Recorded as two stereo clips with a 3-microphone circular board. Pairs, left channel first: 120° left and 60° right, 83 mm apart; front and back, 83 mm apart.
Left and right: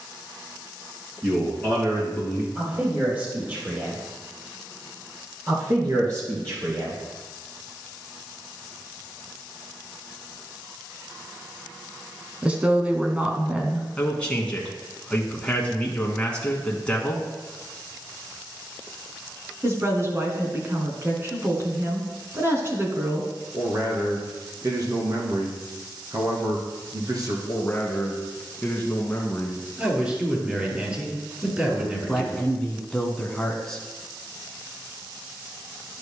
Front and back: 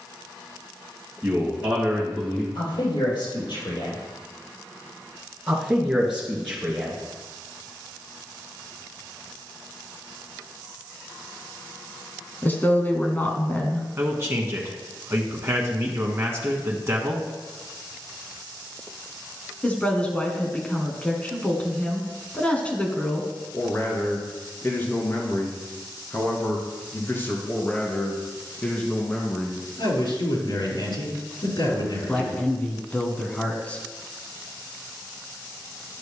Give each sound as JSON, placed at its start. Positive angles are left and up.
{"t": 1.2, "sound": "a man speaking", "azimuth_deg": -105, "distance_m": 2.5}
{"t": 2.5, "sound": "a man speaking", "azimuth_deg": 10, "distance_m": 3.5}
{"t": 5.5, "sound": "a man speaking", "azimuth_deg": -100, "distance_m": 1.9}
{"t": 12.4, "sound": "a woman speaking", "azimuth_deg": -10, "distance_m": 1.1}
{"t": 14.0, "sound": "a man speaking", "azimuth_deg": -175, "distance_m": 1.2}
{"t": 19.6, "sound": "a woman speaking", "azimuth_deg": -60, "distance_m": 1.6}
{"t": 23.5, "sound": "a man speaking", "azimuth_deg": -50, "distance_m": 2.0}
{"t": 27.5, "sound": "a man speaking", "azimuth_deg": 65, "distance_m": 1.1}
{"t": 29.8, "sound": "a man speaking", "azimuth_deg": 10, "distance_m": 4.0}
{"t": 32.1, "sound": "a man speaking", "azimuth_deg": 45, "distance_m": 1.1}